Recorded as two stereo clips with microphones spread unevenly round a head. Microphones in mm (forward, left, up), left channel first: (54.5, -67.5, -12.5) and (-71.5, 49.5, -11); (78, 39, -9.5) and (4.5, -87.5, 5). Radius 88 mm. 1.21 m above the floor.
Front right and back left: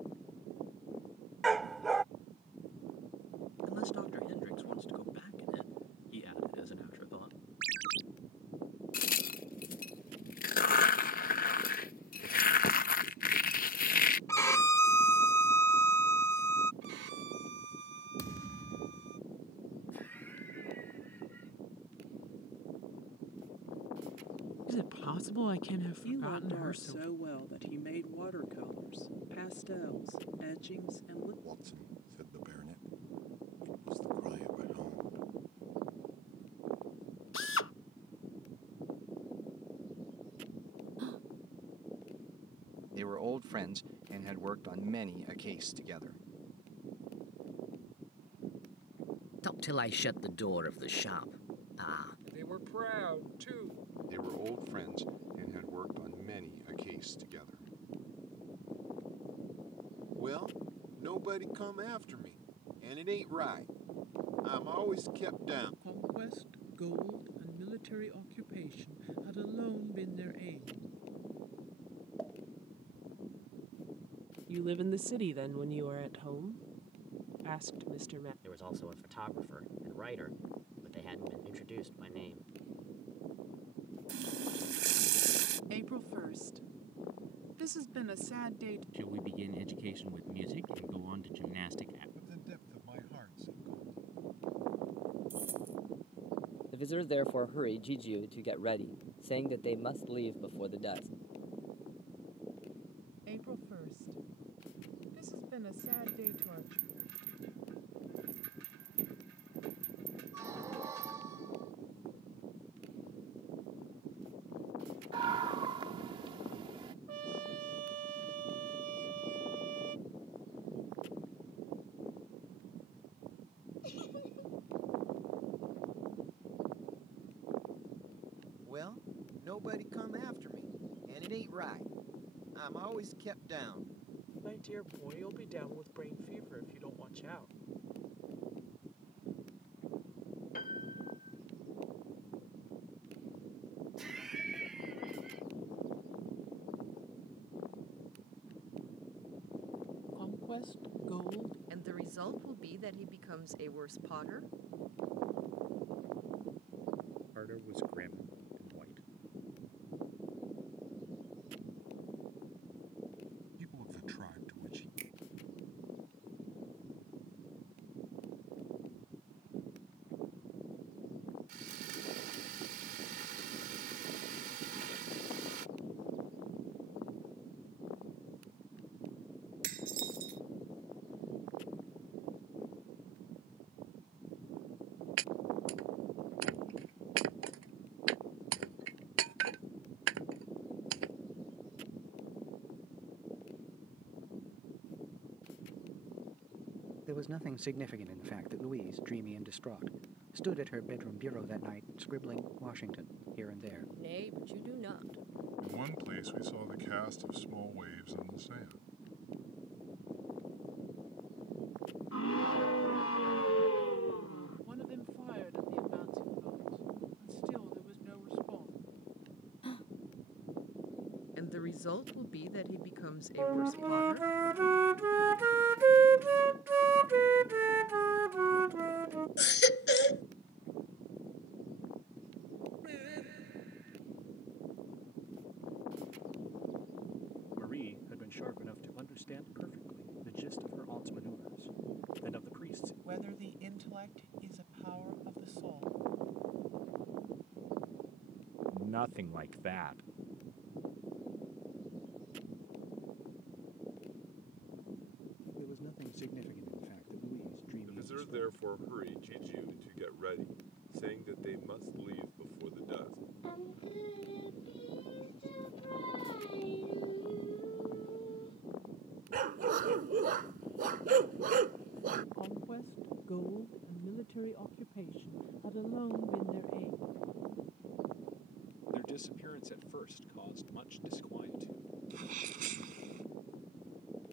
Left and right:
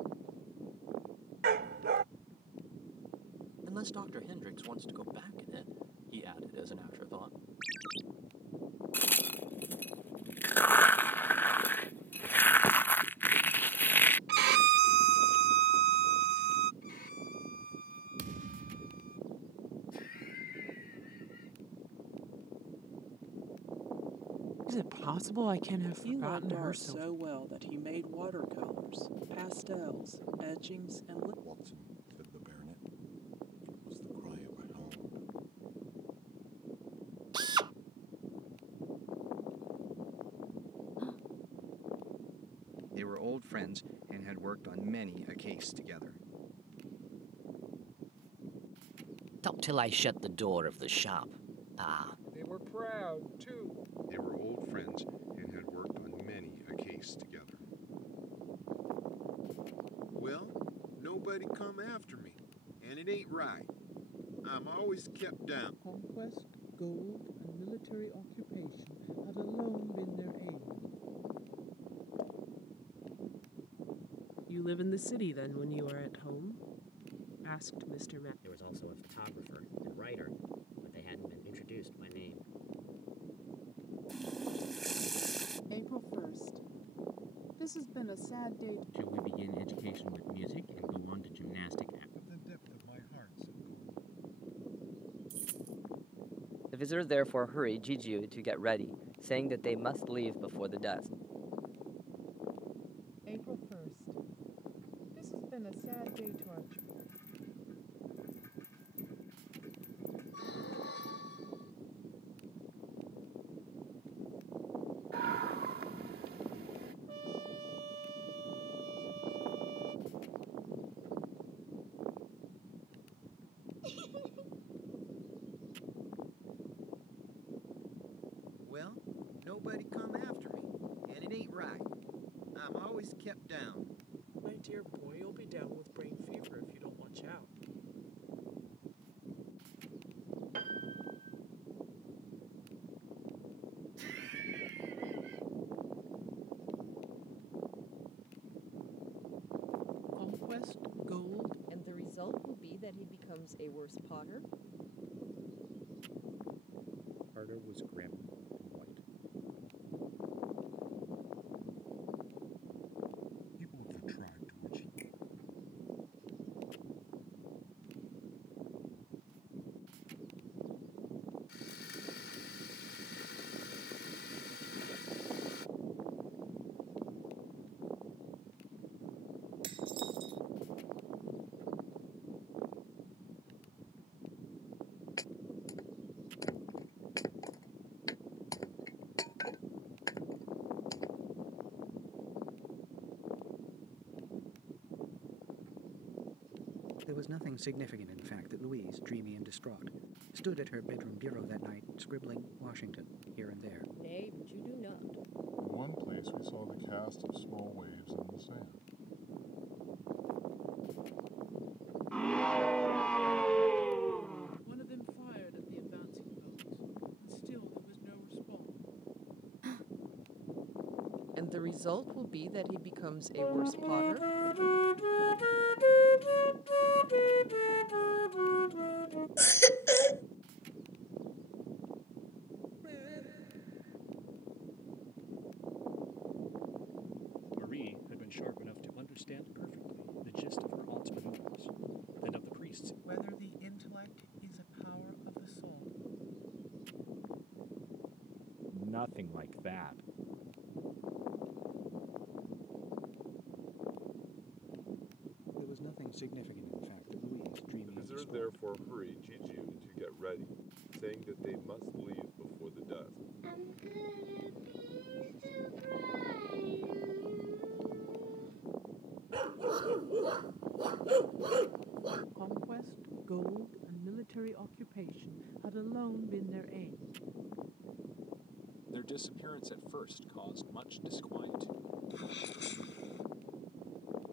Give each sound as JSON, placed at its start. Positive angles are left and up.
{"t": 1.4, "sound": "a dog barking", "azimuth_deg": -135}
{"t": 3.7, "sound": "a man speaking", "azimuth_deg": -60}
{"t": 7.6, "sound": "a ringtone", "azimuth_deg": 150}
{"t": 8.9, "sound": "a crack", "azimuth_deg": -20}
{"t": 14.3, "sound": "a violin", "azimuth_deg": -120}
{"t": 16.8, "sound": "a violin", "azimuth_deg": 105}
{"t": 18.2, "sound": "a thud", "azimuth_deg": -115}
{"t": 19.9, "sound": "laughter", "azimuth_deg": 35}
{"t": 24.7, "sound": "a woman speaking", "azimuth_deg": -50}
{"t": 26.0, "sound": "a woman speaking", "azimuth_deg": -70}
{"t": 31.4, "sound": "a man speaking", "azimuth_deg": 180}
{"t": 37.3, "sound": "a drill", "azimuth_deg": -60}
{"t": 41.0, "sound": "a gasp", "azimuth_deg": 145}
{"t": 43.0, "sound": "a man speaking", "azimuth_deg": -155}
{"t": 49.4, "sound": "a man speaking", "azimuth_deg": -70}
{"t": 52.2, "sound": "a woman speaking", "azimuth_deg": 150}
{"t": 54.1, "sound": "a man speaking", "azimuth_deg": 70}
{"t": 60.2, "sound": "a man speaking", "azimuth_deg": 75}
{"t": 65.8, "sound": "a woman speaking", "azimuth_deg": 130}
{"t": 72.2, "sound": "a pop", "azimuth_deg": 40}
{"t": 74.5, "sound": "a woman speaking", "azimuth_deg": 75}
{"t": 78.4, "sound": "a man speaking", "azimuth_deg": 50}
{"t": 84.1, "sound": "a running tap", "azimuth_deg": 150}
{"t": 85.7, "sound": "a woman speaking", "azimuth_deg": 130}
{"t": 88.9, "sound": "a man speaking", "azimuth_deg": 90}
{"t": 92.2, "sound": "a man speaking", "azimuth_deg": 100}
{"t": 95.3, "sound": "keys jangling", "azimuth_deg": -145}
{"t": 96.7, "sound": "a man speaking", "azimuth_deg": -10}
{"t": 103.3, "sound": "a woman speaking", "azimuth_deg": 150}
{"t": 105.8, "sound": "a rattle", "azimuth_deg": 135}
{"t": 110.3, "sound": "a squeak", "azimuth_deg": 60}
{"t": 115.1, "sound": "a scream", "azimuth_deg": -160}
{"t": 117.1, "sound": "a trumpet", "azimuth_deg": 180}
{"t": 123.8, "sound": "a giggle", "azimuth_deg": -80}
{"t": 128.7, "sound": "a man speaking", "azimuth_deg": -155}
{"t": 134.4, "sound": "a woman speaking", "azimuth_deg": -130}
{"t": 140.6, "sound": "a piano", "azimuth_deg": -85}
{"t": 144.0, "sound": "laughter", "azimuth_deg": -135}
{"t": 150.2, "sound": "a woman speaking", "azimuth_deg": -105}
{"t": 151.7, "sound": "a woman speaking", "azimuth_deg": 120}
{"t": 157.3, "sound": "a man speaking", "azimuth_deg": 175}
{"t": 163.6, "sound": "a man speaking", "azimuth_deg": 105}
{"t": 165.0, "sound": "a finger snap", "azimuth_deg": 135}
{"t": 171.5, "sound": "sawing", "azimuth_deg": 90}
{"t": 179.6, "sound": "dishes clattering", "azimuth_deg": 175}
{"t": 185.2, "sound": "chopping", "azimuth_deg": 135}
{"t": 197.1, "sound": "a man speaking", "azimuth_deg": -140}
{"t": 204.0, "sound": "a woman speaking", "azimuth_deg": 110}
{"t": 205.6, "sound": "a man speaking", "azimuth_deg": 130}
{"t": 212.1, "sound": "a scream", "azimuth_deg": -25}
{"t": 214.7, "sound": "a woman speaking", "azimuth_deg": 55}
{"t": 219.6, "sound": "a gasp", "azimuth_deg": -105}
{"t": 221.4, "sound": "a woman speaking", "azimuth_deg": -60}
{"t": 223.4, "sound": "a flute", "azimuth_deg": 70}
{"t": 229.4, "sound": "a baby crying", "azimuth_deg": -15}
{"t": 232.8, "sound": "singing", "azimuth_deg": 165}
{"t": 237.6, "sound": "a man speaking", "azimuth_deg": 35}
{"t": 243.1, "sound": "a woman speaking", "azimuth_deg": 80}
{"t": 248.7, "sound": "a man speaking", "azimuth_deg": 180}
{"t": 255.6, "sound": "a man speaking", "azimuth_deg": 10}
{"t": 257.9, "sound": "a man speaking", "azimuth_deg": 150}
{"t": 263.4, "sound": "singing", "azimuth_deg": -105}
{"t": 269.3, "sound": "a dog barking", "azimuth_deg": 180}
{"t": 272.4, "sound": "a woman speaking", "azimuth_deg": -100}
{"t": 278.9, "sound": "a man speaking", "azimuth_deg": 5}
{"t": 282.1, "sound": "a sneeze", "azimuth_deg": 90}